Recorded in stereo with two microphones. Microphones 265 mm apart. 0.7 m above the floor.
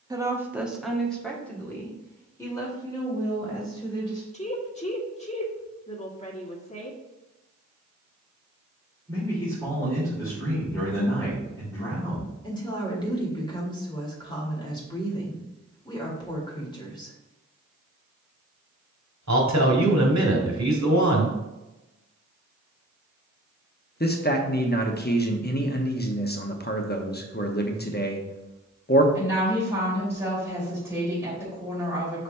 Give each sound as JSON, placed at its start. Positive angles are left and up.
{"t": 0.1, "sound": "a woman speaking", "side_deg": -15, "distance_m": 0.9}
{"t": 4.3, "sound": "a woman speaking", "side_deg": 25, "distance_m": 1.7}
{"t": 9.1, "sound": "a man speaking", "side_deg": 10, "distance_m": 3.0}
{"t": 12.4, "sound": "a woman speaking", "side_deg": 15, "distance_m": 2.0}
{"t": 19.3, "sound": "a man speaking", "side_deg": -75, "distance_m": 1.8}
{"t": 24.0, "sound": "a man speaking", "side_deg": 35, "distance_m": 0.8}
{"t": 29.1, "sound": "a woman speaking", "side_deg": -10, "distance_m": 3.5}